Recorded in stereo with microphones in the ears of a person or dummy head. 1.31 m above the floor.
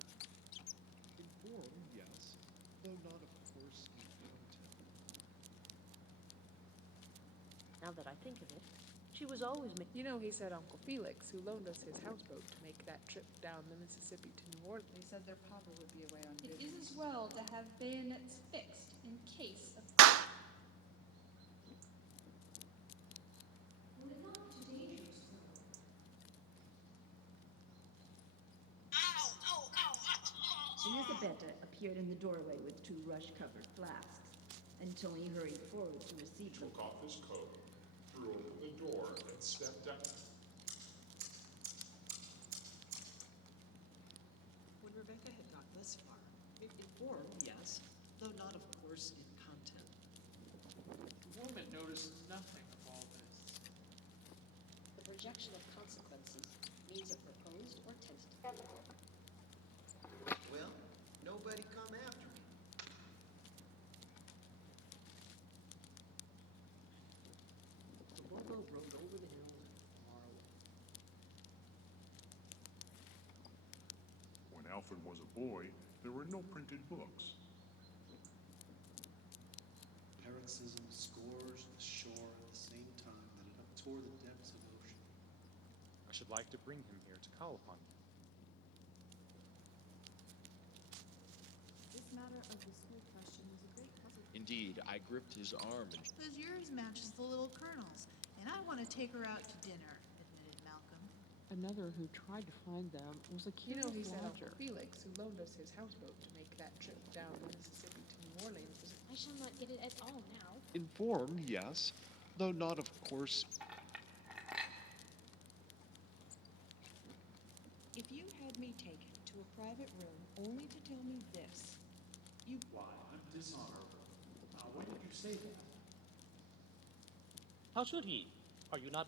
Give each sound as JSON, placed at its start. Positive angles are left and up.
{"t": 1.2, "sound": "a man speaking", "side_deg": -40, "distance_m": 1.0}
{"t": 7.8, "sound": "a woman speaking", "side_deg": -10, "distance_m": 0.9}
{"t": 9.9, "sound": "a woman speaking", "side_deg": -15, "distance_m": 0.7}
{"t": 14.9, "sound": "a woman speaking", "side_deg": 20, "distance_m": 2.0}
{"t": 16.4, "sound": "a woman speaking", "side_deg": -30, "distance_m": 2.0}
{"t": 20.0, "sound": "a clap", "side_deg": -65, "distance_m": 0.6}
{"t": 24.0, "sound": "a woman speaking", "side_deg": -80, "distance_m": 10.0}
{"t": 28.9, "sound": "a shout", "side_deg": 50, "distance_m": 1.2}
{"t": 30.8, "sound": "a woman speaking", "side_deg": -50, "distance_m": 1.5}
{"t": 36.4, "sound": "a man speaking", "side_deg": -70, "distance_m": 5.5}
{"t": 40.0, "sound": "ticking", "side_deg": -70, "distance_m": 6.0}
{"t": 44.8, "sound": "a woman speaking", "side_deg": 75, "distance_m": 2.0}
{"t": 46.8, "sound": "a man speaking", "side_deg": 80, "distance_m": 2.5}
{"t": 51.2, "sound": "a woman speaking", "side_deg": -5, "distance_m": 3.5}
{"t": 55.0, "sound": "a man speaking", "side_deg": 30, "distance_m": 2.5}
{"t": 58.4, "sound": "a drawer", "side_deg": 15, "distance_m": 0.9}
{"t": 60.5, "sound": "a man speaking", "side_deg": -60, "distance_m": 3.5}
{"t": 62.8, "sound": "snoring", "side_deg": -55, "distance_m": 3.0}
{"t": 68.2, "sound": "a man speaking", "side_deg": -70, "distance_m": 1.6}
{"t": 74.5, "sound": "a man speaking", "side_deg": 10, "distance_m": 1.1}
{"t": 80.1, "sound": "a man speaking", "side_deg": -45, "distance_m": 3.0}
{"t": 86.1, "sound": "a man speaking", "side_deg": -20, "distance_m": 0.6}
{"t": 91.9, "sound": "a woman speaking", "side_deg": 60, "distance_m": 1.0}
{"t": 94.3, "sound": "a man speaking", "side_deg": 60, "distance_m": 0.7}
{"t": 96.2, "sound": "a woman speaking", "side_deg": 70, "distance_m": 1.4}
{"t": 101.5, "sound": "a woman speaking", "side_deg": 25, "distance_m": 0.5}
{"t": 103.7, "sound": "a woman speaking", "side_deg": -10, "distance_m": 1.8}
{"t": 109.1, "sound": "a woman speaking", "side_deg": 30, "distance_m": 1.9}
{"t": 110.7, "sound": "a man speaking", "side_deg": 10, "distance_m": 0.5}
{"t": 113.6, "sound": "a clink", "side_deg": 0, "distance_m": 3.0}
{"t": 118.0, "sound": "a woman speaking", "side_deg": 45, "distance_m": 1.4}
{"t": 122.7, "sound": "a man speaking", "side_deg": -65, "distance_m": 3.0}
{"t": 127.8, "sound": "a man speaking", "side_deg": -30, "distance_m": 0.5}